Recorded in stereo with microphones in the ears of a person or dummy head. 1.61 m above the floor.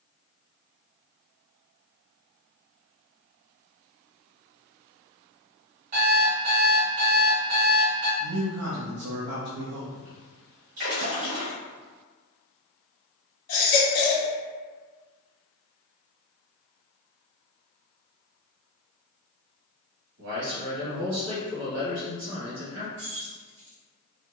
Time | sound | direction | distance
5.9 | an alarm clock | 45° right (ahead or behind) | 1.4 m
8.2 | a man speaking | 70° right (ahead or behind) | 0.7 m
10.8 | a splash | 75° right (ahead or behind) | 1.5 m
13.5 | a baby crying | 50° left (ahead or behind) | 1.3 m
20.2 | a man speaking | 70° right (ahead or behind) | 2.0 m
23.0 | keys jangling | 65° right (ahead or behind) | 1.4 m